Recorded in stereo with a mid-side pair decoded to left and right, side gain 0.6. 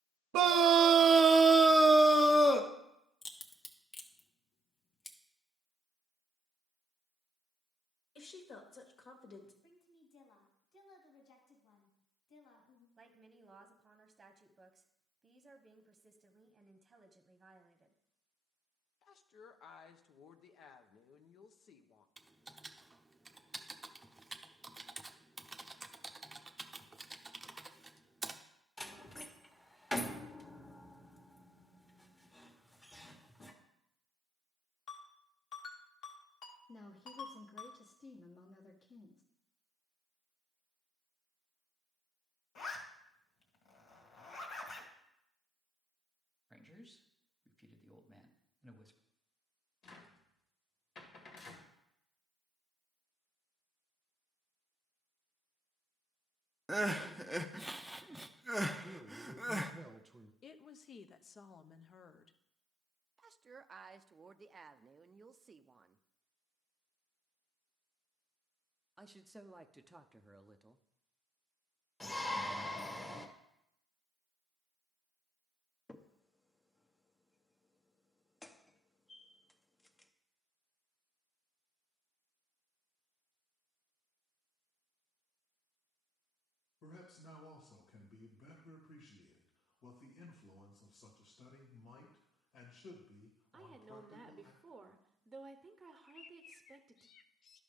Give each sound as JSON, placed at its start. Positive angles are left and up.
{"t": 0.3, "sound": "a scream", "azimuth_deg": -70, "distance_m": 0.9}
{"t": 3.2, "sound": "a crack", "azimuth_deg": 35, "distance_m": 1.1}
{"t": 8.2, "sound": "a woman speaking", "azimuth_deg": 50, "distance_m": 1.7}
{"t": 9.6, "sound": "a woman speaking", "azimuth_deg": 70, "distance_m": 2.0}
{"t": 13.0, "sound": "a woman speaking", "azimuth_deg": -20, "distance_m": 1.0}
{"t": 19.0, "sound": "a woman speaking", "azimuth_deg": 55, "distance_m": 0.8}
{"t": 22.2, "sound": "typing on a keyboard", "azimuth_deg": -10, "distance_m": 0.8}
{"t": 28.8, "sound": "a door slam", "azimuth_deg": 15, "distance_m": 1.4}
{"t": 34.9, "sound": "a ringtone", "azimuth_deg": 65, "distance_m": 1.7}
{"t": 36.7, "sound": "a woman speaking", "azimuth_deg": 35, "distance_m": 1.3}
{"t": 42.5, "sound": "a zipper", "azimuth_deg": 65, "distance_m": 2.0}
{"t": 46.5, "sound": "a man speaking", "azimuth_deg": 0, "distance_m": 1.4}
{"t": 49.8, "sound": "a cupboard door", "azimuth_deg": 65, "distance_m": 1.9}
{"t": 56.7, "sound": "crying", "azimuth_deg": 0, "distance_m": 0.7}
{"t": 58.8, "sound": "a man speaking", "azimuth_deg": -15, "distance_m": 1.2}
{"t": 60.4, "sound": "a woman speaking", "azimuth_deg": 40, "distance_m": 0.7}
{"t": 63.2, "sound": "a woman speaking", "azimuth_deg": -25, "distance_m": 0.5}
{"t": 69.0, "sound": "a man speaking", "azimuth_deg": -5, "distance_m": 0.6}
{"t": 72.0, "sound": "a shout", "azimuth_deg": 20, "distance_m": 1.6}
{"t": 75.9, "sound": "a crack", "azimuth_deg": 20, "distance_m": 0.8}
{"t": 86.8, "sound": "a man speaking", "azimuth_deg": 60, "distance_m": 1.8}
{"t": 93.5, "sound": "a woman speaking", "azimuth_deg": -20, "distance_m": 0.8}
{"t": 96.1, "sound": "a bird", "azimuth_deg": 50, "distance_m": 0.6}